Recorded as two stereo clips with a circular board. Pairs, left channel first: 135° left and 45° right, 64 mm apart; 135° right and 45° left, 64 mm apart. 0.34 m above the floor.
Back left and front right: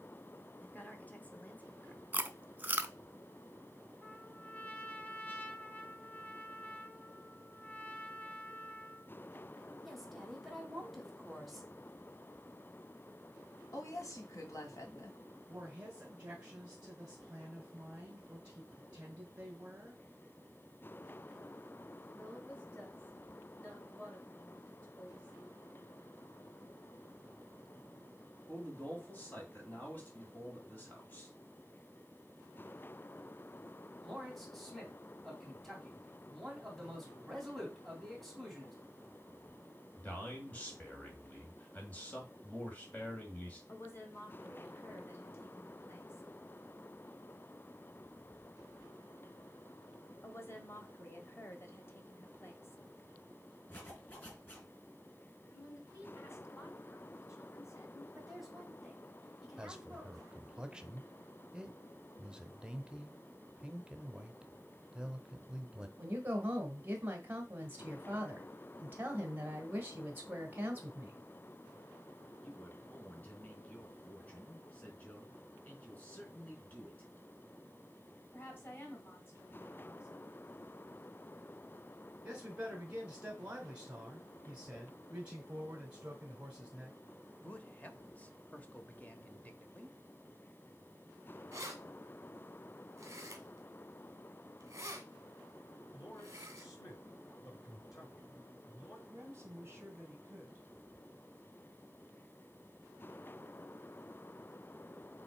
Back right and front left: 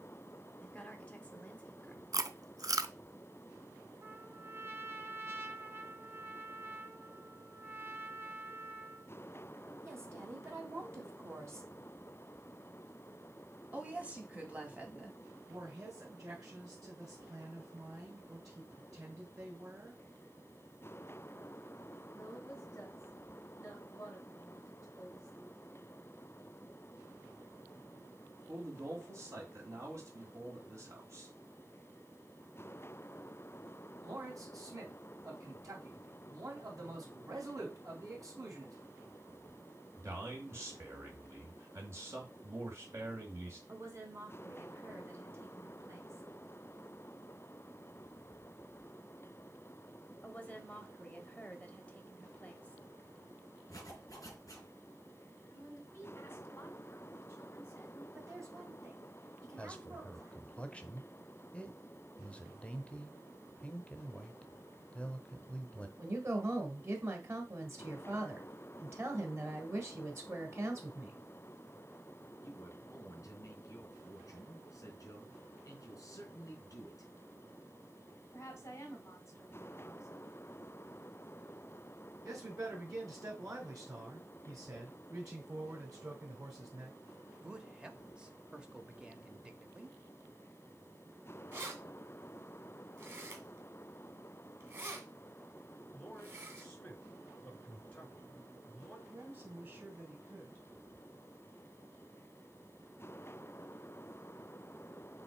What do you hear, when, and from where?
0.6 s a woman speaking: 170° left, 1.2 m
2.1 s chewing: 20° left, 0.6 m
4.0 s a trumpet: 80° left, 0.9 m
9.8 s a woman speaking: 50° left, 1.7 m
13.7 s a woman speaking: 110° left, 1.9 m
15.5 s a woman speaking: 25° left, 2 m
22.1 s a woman speaking: 165° right, 3 m
28.5 s a man speaking: 75° left, 2.5 m
34.0 s a man speaking: 50° left, 3 m
40.0 s a man speaking: 75° left, 2 m
43.7 s a woman speaking: 85° left, 2.5 m
50.2 s a woman speaking: 165° left, 1.2 m
53.7 s a zipper: 165° right, 3.5 m
55.5 s a woman speaking: 175° left, 2 m
58.1 s a woman speaking: 40° left, 2 m
59.6 s a man speaking: 100° right, 0.8 m
66.0 s a woman speaking: 10° left, 1.6 m
72.4 s a man speaking: 170° right, 3.5 m
78.3 s a woman speaking: 175° right, 2 m
82.2 s a man speaking: 25° left, 2 m
87.4 s a man speaking: 105° left, 0.9 m
91.5 s keys jangling: straight ahead, 1.7 m
95.9 s a man speaking: 160° left, 5 m
99.1 s a woman speaking: 5° left, 2 m